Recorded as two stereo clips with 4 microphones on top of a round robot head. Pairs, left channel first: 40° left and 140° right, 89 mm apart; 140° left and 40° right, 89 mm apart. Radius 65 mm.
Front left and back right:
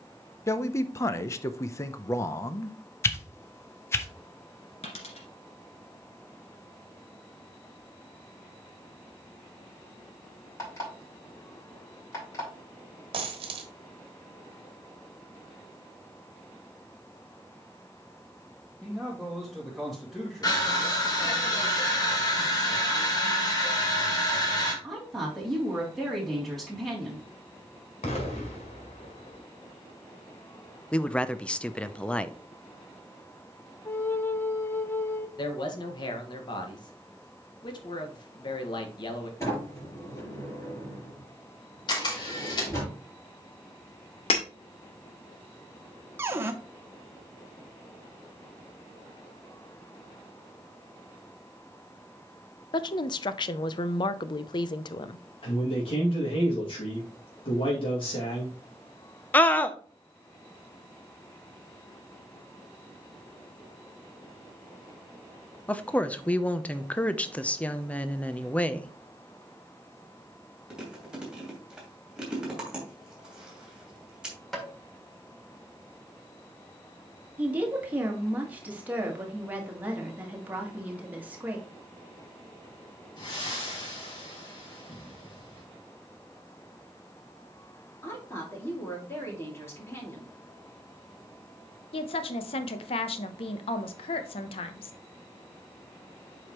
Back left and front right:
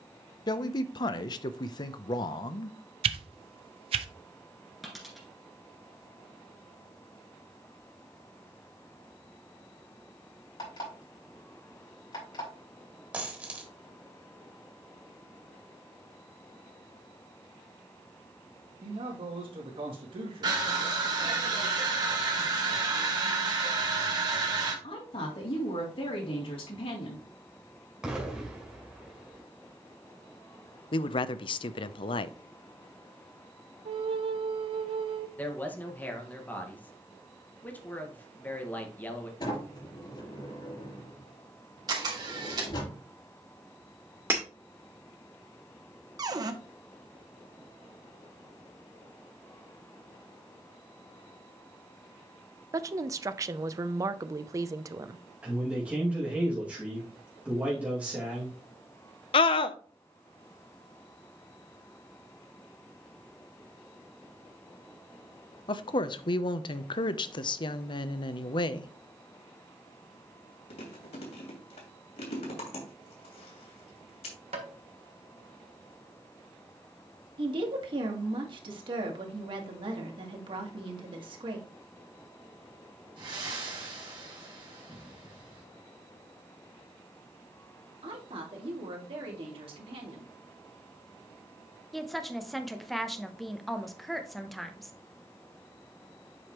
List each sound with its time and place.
0.5 s a man speaking: 100° left, 0.6 m
3.0 s a whoosh: 20° right, 0.7 m
4.8 s a dropped coin: 50° left, 1.6 m
10.6 s an alarm clock: 100° left, 4.5 m
13.1 s a dropped coin: 115° right, 1.4 m
18.8 s a man speaking: 50° right, 2.5 m
20.4 s crushing: straight ahead, 2 m
24.8 s a woman speaking: 130° left, 3 m
28.0 s an explosion: 40° left, 1.9 m
30.9 s a man speaking: 120° left, 0.5 m
33.9 s a flute: 25° right, 0.7 m
35.4 s a man speaking: 70° left, 1.6 m
39.4 s a sliding door: 100° left, 5 m
41.9 s a camera shutter: 5° left, 2.5 m
44.3 s breaking glass: 25° left, 2.0 m
46.2 s a cupboard door: 75° right, 0.9 m
52.7 s a woman speaking: 10° left, 0.6 m
55.4 s a man speaking: 35° left, 2.5 m
59.3 s a scream: 115° left, 0.5 m
65.7 s a woman speaking: 115° left, 0.7 m
70.7 s chewing: 140° left, 2.5 m
74.5 s tapping: 45° right, 1.7 m
77.4 s a woman speaking: 65° right, 1.7 m
83.2 s breathing: straight ahead, 2.5 m
88.0 s a woman speaking: 20° right, 2.5 m
91.9 s a woman speaking: 50° left, 0.8 m